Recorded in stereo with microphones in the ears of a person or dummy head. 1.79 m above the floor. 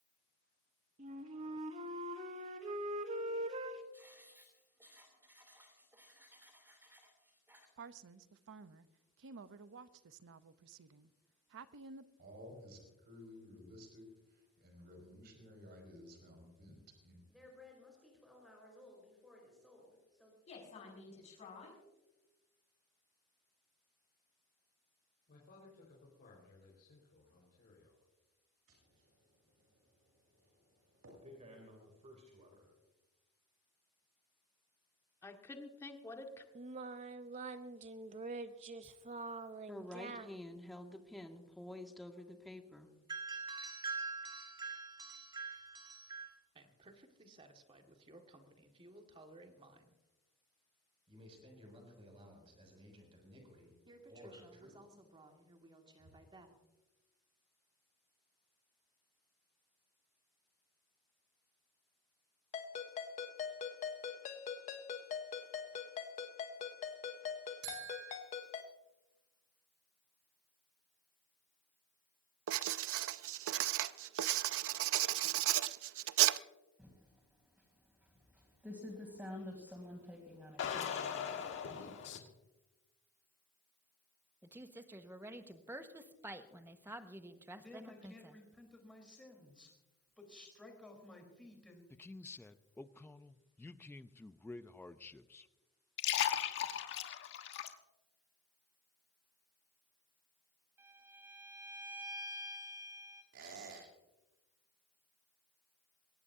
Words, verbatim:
Parsons, the farmer, came over to watch this novel proceeding, happy in the... All his purely realistic and revolutionary ideas found vent in... Their bread must be twelve hours old before it is sold, so... Yes, I mean to try. My father took up a farm near Lake Simcoe in Ontario. I think I am on the first letter. I couldn't think what it... My London Bridge is falling down. Her right hand held the pen poised over the paper. I am perfectly satisfied with your company if you will tolerate mine. You may spend your monthly allowance as an agent of iniquity. Here Patricia was also brought in her wheelchair by Belle. This is the sound of someone typing on a keyboard. The two sisters were ready to burst with spite when they saw Beauty dressed like a princess. Then I can't repent of my sins, but strike off my feet and... The king said, O'Connell, you came through great hardships.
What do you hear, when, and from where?
1.0 s a flute: 40° right (ahead or behind), 1.3 m
3.9 s writing: 15° right (ahead or behind), 3 m
7.8 s a woman speaking: 75° right (ahead or behind), 0.8 m
12.2 s a man speaking: 60° right (ahead or behind), 5 m
17.3 s a woman speaking: 5° right (ahead or behind), 4.5 m
20.5 s a woman speaking: 30° left (ahead or behind), 6.5 m
25.3 s a man speaking: 50° left (ahead or behind), 4.5 m
28.7 s tapping: 80° right, 7 m
31.2 s a man speaking: 40° right (ahead or behind), 3 m
35.2 s a woman speaking: 15° left (ahead or behind), 1.8 m
36.5 s singing: 40° right (ahead or behind), 0.8 m
39.7 s a woman speaking: centre (ahead or behind), 1.9 m
43.1 s a doorbell: 30° right (ahead or behind), 1.8 m
46.5 s a man speaking: 35° right (ahead or behind), 1.9 m
51.1 s a man speaking: 35° right (ahead or behind), 6.5 m
53.9 s a woman speaking: 30° right (ahead or behind), 2 m
56.0 s breathing: 80° right, 6.5 m
62.5 s a ringtone: 40° left (ahead or behind), 1.4 m
67.6 s a buzzer: 75° right (ahead or behind), 5 m
72.5 s writing: 75° right (ahead or behind), 0.5 m
76.8 s typing on a keyboard: 10° right (ahead or behind), 1.8 m
80.6 s a drill: 60° left (ahead or behind), 1.6 m
84.4 s a woman speaking: 15° right (ahead or behind), 1.2 m
87.6 s a man speaking: centre (ahead or behind), 4 m
91.9 s a man speaking: 10° left (ahead or behind), 0.6 m
96.0 s a splash: 65° left (ahead or behind), 1.4 m
100.8 s a violin: 15° right (ahead or behind), 1.4 m
103.3 s a squeak: 70° right (ahead or behind), 3 m